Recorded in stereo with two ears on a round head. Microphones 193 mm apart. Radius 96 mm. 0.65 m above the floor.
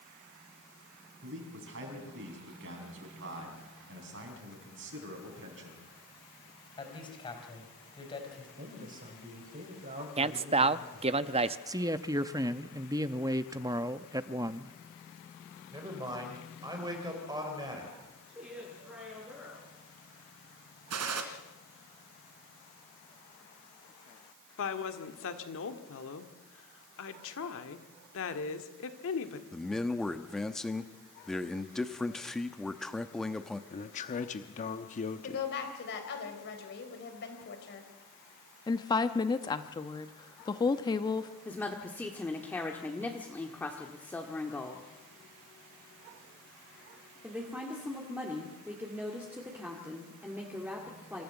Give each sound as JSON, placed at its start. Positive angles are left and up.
{"t": 1.2, "sound": "a man speaking", "side_deg": -55, "distance_m": 5.0}
{"t": 6.8, "sound": "a man speaking", "side_deg": 20, "distance_m": 4.0}
{"t": 8.6, "sound": "a man speaking", "side_deg": -40, "distance_m": 3.5}
{"t": 10.2, "sound": "a man speaking", "side_deg": -25, "distance_m": 0.5}
{"t": 11.7, "sound": "a man speaking", "side_deg": -15, "distance_m": 0.6}
{"t": 15.7, "sound": "a man speaking", "side_deg": -20, "distance_m": 4.0}
{"t": 18.3, "sound": "a woman speaking", "side_deg": -5, "distance_m": 10.0}
{"t": 20.9, "sound": "a gunshot", "side_deg": -75, "distance_m": 2.0}
{"t": 24.6, "sound": "a woman speaking", "side_deg": 65, "distance_m": 1.6}
{"t": 29.5, "sound": "a man speaking", "side_deg": 5, "distance_m": 0.9}
{"t": 33.7, "sound": "a man speaking", "side_deg": 35, "distance_m": 0.9}
{"t": 35.2, "sound": "a woman speaking", "side_deg": 50, "distance_m": 3.5}
{"t": 38.7, "sound": "a woman speaking", "side_deg": 20, "distance_m": 0.9}
{"t": 41.5, "sound": "a woman speaking", "side_deg": 10, "distance_m": 1.3}
{"t": 47.2, "sound": "a woman speaking", "side_deg": -10, "distance_m": 2.0}